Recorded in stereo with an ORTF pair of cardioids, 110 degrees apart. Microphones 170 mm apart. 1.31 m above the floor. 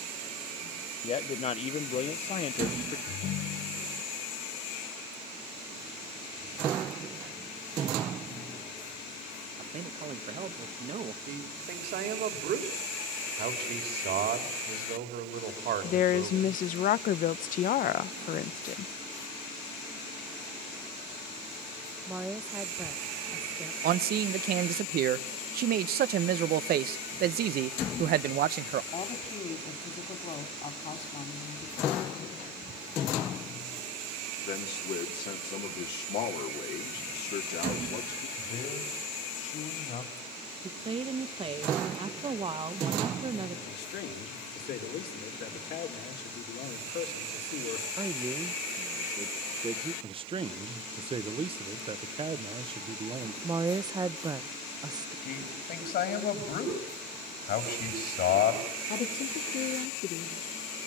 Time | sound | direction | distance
1.0 | a man speaking | 40° left | 0.8 m
3.1 | a ringtone | 65° left | 0.8 m
9.6 | a man speaking | 40° right | 1.2 m
11.3 | a man speaking | 70° right | 3.5 m
15.8 | a woman speaking | 55° left | 0.7 m
22.1 | a woman speaking | 10° right | 0.9 m
23.8 | a man speaking | 65° right | 0.9 m
28.9 | a woman speaking | 35° left | 3 m
34.4 | a man speaking | 70° left | 3 m
38.4 | a man speaking | 45° left | 3.5 m
40.6 | a woman speaking | 35° right | 1.5 m
43.7 | a man speaking | 65° left | 4 m
48.0 | a man speaking | 20° right | 1.4 m
50.0 | a man speaking | 35° right | 1.3 m
53.4 | a woman speaking | 25° right | 0.7 m
55.2 | a man speaking | 65° left | 7 m
58.9 | a woman speaking | 65° left | 3 m